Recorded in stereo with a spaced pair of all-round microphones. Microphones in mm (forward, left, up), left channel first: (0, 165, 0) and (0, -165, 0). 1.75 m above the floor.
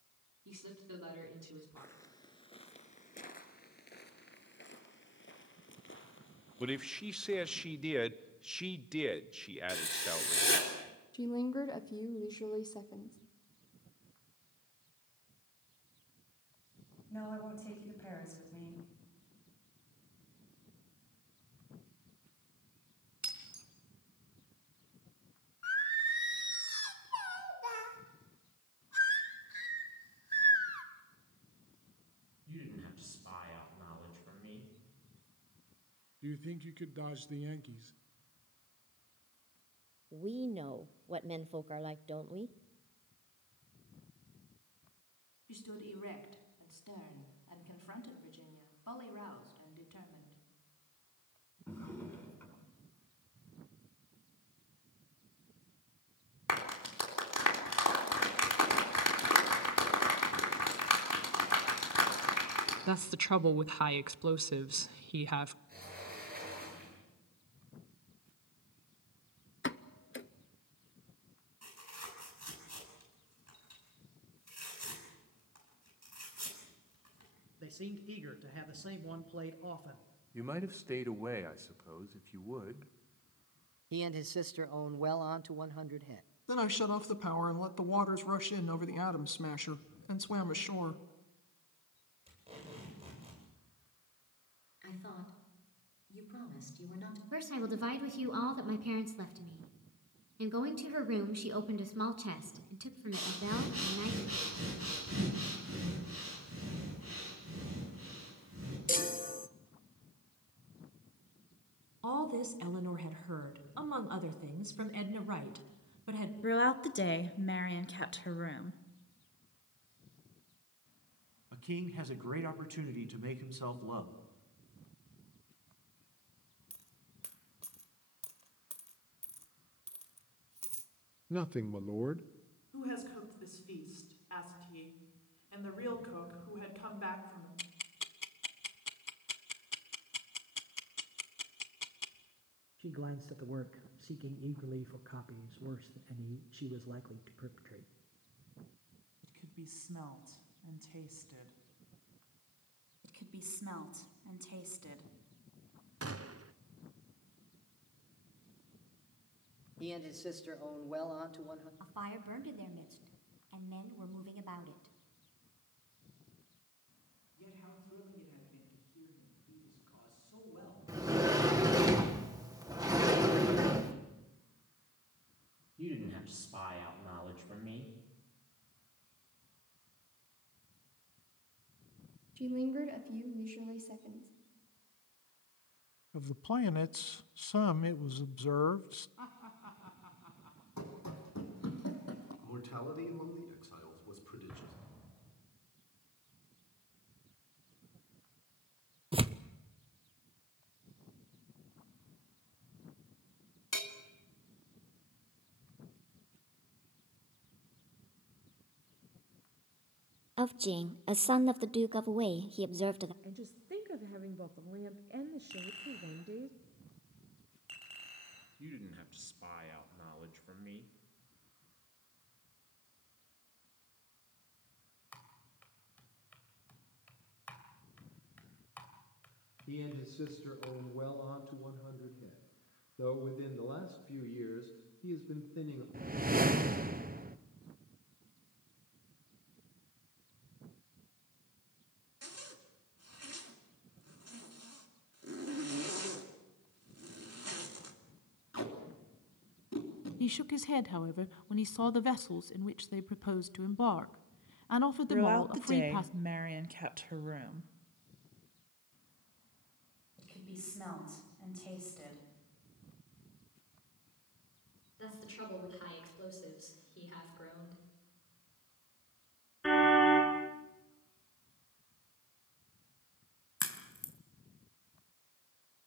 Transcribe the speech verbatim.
He slipped the letter into his pocket. But if she says she did, she did, she added stoutly. She lingered a few leisurely seconds. No, I won't take you to Paris with me. You didn't have to spy out knowledge from me. Do you think you could dodge the Yankees? We know what menfolk are like, don't we? She stood erect and stern and confronted Virginia, fully roused and determined. That's the trouble with high explosives. He have... They seemed eager to have the same one played often. You might have stayed away, I suppose, if you would. He and his sister own well on to one hundred head. Then I shut off the power and let the waters rush in over the atom smasher and swam ashore. I thought you promised you were not... First, I will divide with you all that my parents left to me. And going to her room, she opened a small chest and took from it a bell and a knife. All this Eleanor had heard, among other things, from Edna Wright, but had... Throughout the day, Marion kept her room. A king has a great opportunity to make himself loved. Nothing, my lord. Who has cooked this feast? Asked he, and the real cook, who had come back from... She glanced at the work, seeking eagerly for copies worse than any she was likely to perpetrate. It could be smelt and tasted. It could be smelt and tasted. He and his sister own well on to one hundred. A fire burned in their midst, and men were moving about it. Yet how thrilling it had been to hear him plead his cause so well. You didn't have to spy out knowledge from me. She lingered a few leisurely seconds. Of the planets, some, it was observed. Mortality among the exiles was prodigious. Of Jing, a son of the Duke of Wei, he observed that. And just think of having both the lamp and the shade for one day. You didn't have to spy out knowledge from me. He and his sister own well on to one hundred head, though within the last few years he has been thinning. He shook his head, however, when he saw the vessels in which they proposed to embark, and offered them all a free pass. Marion kept her room. It could be smelt and tasted. That's the trouble with high explosives, he half groaned.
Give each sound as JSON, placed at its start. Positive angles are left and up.
{"t": 0.5, "sound": "a woman speaking", "side_deg": -70, "distance_m": 4.5}
{"t": 1.8, "sound": "footsteps", "side_deg": 5, "distance_m": 1.8}
{"t": 6.6, "sound": "a man speaking", "side_deg": 0, "distance_m": 0.8}
{"t": 9.7, "sound": "writing", "side_deg": 35, "distance_m": 4.0}
{"t": 11.1, "sound": "a woman speaking", "side_deg": 10, "distance_m": 1.2}
{"t": 17.1, "sound": "a woman speaking", "side_deg": 10, "distance_m": 9.0}
{"t": 23.2, "sound": "breaking glass", "side_deg": -60, "distance_m": 4.0}
{"t": 25.6, "sound": "singing", "side_deg": 60, "distance_m": 2.5}
{"t": 32.5, "sound": "a man speaking", "side_deg": -40, "distance_m": 9.0}
{"t": 36.2, "sound": "a man speaking", "side_deg": -35, "distance_m": 0.8}
{"t": 40.1, "sound": "a woman speaking", "side_deg": -20, "distance_m": 0.6}
{"t": 45.5, "sound": "a woman speaking", "side_deg": 70, "distance_m": 4.0}
{"t": 51.7, "sound": "a drawer", "side_deg": 5, "distance_m": 7.5}
{"t": 56.5, "sound": "a clap", "side_deg": 70, "distance_m": 3.5}
{"t": 62.9, "sound": "a woman speaking", "side_deg": -55, "distance_m": 0.6}
{"t": 65.7, "sound": "a sliding door", "side_deg": -25, "distance_m": 9.0}
{"t": 69.6, "sound": "a pop", "side_deg": 35, "distance_m": 0.7}
{"t": 71.6, "sound": "tearing paper", "side_deg": -50, "distance_m": 7.0}
{"t": 77.6, "sound": "a man speaking", "side_deg": -45, "distance_m": 1.8}
{"t": 80.3, "sound": "a man speaking", "side_deg": -10, "distance_m": 1.1}
{"t": 83.9, "sound": "a man speaking", "side_deg": -85, "distance_m": 0.6}
{"t": 86.5, "sound": "a woman speaking", "side_deg": 70, "distance_m": 1.2}
{"t": 92.3, "sound": "tape being pulled", "side_deg": -20, "distance_m": 9.5}
{"t": 94.8, "sound": "a woman speaking", "side_deg": 30, "distance_m": 4.5}
{"t": 97.3, "sound": "a woman speaking", "side_deg": -50, "distance_m": 2.5}
{"t": 103.1, "sound": "breathing", "side_deg": -40, "distance_m": 10.0}
{"t": 108.9, "sound": "a chime", "side_deg": 25, "distance_m": 0.9}
{"t": 112.0, "sound": "a woman speaking", "side_deg": -60, "distance_m": 1.8}
{"t": 116.4, "sound": "a woman speaking", "side_deg": 35, "distance_m": 1.1}
{"t": 121.5, "sound": "a man speaking", "side_deg": -75, "distance_m": 2.0}
{"t": 126.7, "sound": "a dropped coin", "side_deg": -20, "distance_m": 1.6}
{"t": 131.3, "sound": "a man speaking", "side_deg": -5, "distance_m": 0.6}
{"t": 132.7, "sound": "a woman speaking", "side_deg": 50, "distance_m": 5.0}
{"t": 137.6, "sound": "ticking", "side_deg": 70, "distance_m": 1.0}
{"t": 142.8, "sound": "a man speaking", "side_deg": -40, "distance_m": 1.0}
{"t": 149.2, "sound": "a woman speaking", "side_deg": -80, "distance_m": 1.6}
{"t": 153.0, "sound": "a woman speaking", "side_deg": -60, "distance_m": 2.5}
{"t": 156.0, "sound": "a gunshot", "side_deg": -45, "distance_m": 0.8}
{"t": 159.8, "sound": "a man speaking", "side_deg": 0, "distance_m": 3.5}
{"t": 161.8, "sound": "a woman speaking", "side_deg": -80, "distance_m": 1.5}
{"t": 167.4, "sound": "a man speaking", "side_deg": 65, "distance_m": 5.5}
{"t": 170.9, "sound": "a sliding door", "side_deg": -10, "distance_m": 1.9}
{"t": 175.8, "sound": "a man speaking", "side_deg": -20, "distance_m": 4.0}
{"t": 182.4, "sound": "a woman speaking", "side_deg": -25, "distance_m": 3.5}
{"t": 186.1, "sound": "a man speaking", "side_deg": 80, "distance_m": 0.5}
{"t": 189.2, "sound": "laughter", "side_deg": 65, "distance_m": 3.0}
{"t": 190.8, "sound": "running footsteps", "side_deg": 60, "distance_m": 5.0}
{"t": 192.4, "sound": "a man speaking", "side_deg": 75, "distance_m": 5.0}
{"t": 194.5, "sound": "an explosion", "side_deg": 0, "distance_m": 7.0}
{"t": 199.1, "sound": "tearing paper", "side_deg": -15, "distance_m": 0.6}
{"t": 203.7, "sound": "a bell", "side_deg": 70, "distance_m": 2.5}
{"t": 210.4, "sound": "a woman speaking", "side_deg": -15, "distance_m": 0.6}
{"t": 213.2, "sound": "a woman speaking", "side_deg": -30, "distance_m": 0.9}
{"t": 215.5, "sound": "a clink", "side_deg": -20, "distance_m": 7.0}
{"t": 218.6, "sound": "a man speaking", "side_deg": -35, "distance_m": 2.0}
{"t": 225.1, "sound": "typing on a keyboard", "side_deg": 5, "distance_m": 3.0}
{"t": 229.7, "sound": "a man speaking", "side_deg": 55, "distance_m": 1.9}
{"t": 235.9, "sound": "a whoosh", "side_deg": -25, "distance_m": 0.9}
{"t": 242.2, "sound": "a zipper", "side_deg": -50, "distance_m": 2.5}
{"t": 248.5, "sound": "tape being pulled", "side_deg": 50, "distance_m": 3.5}
{"t": 250.2, "sound": "a woman speaking", "side_deg": 70, "distance_m": 0.6}
{"t": 255.1, "sound": "a woman speaking", "side_deg": -25, "distance_m": 0.8}
{"t": 260.2, "sound": "a woman speaking", "side_deg": 5, "distance_m": 9.5}
{"t": 265.0, "sound": "a woman speaking", "side_deg": 40, "distance_m": 7.5}
{"t": 269.6, "sound": "a car horn", "side_deg": 0, "distance_m": 8.5}
{"t": 273.6, "sound": "a crack", "side_deg": 50, "distance_m": 2.5}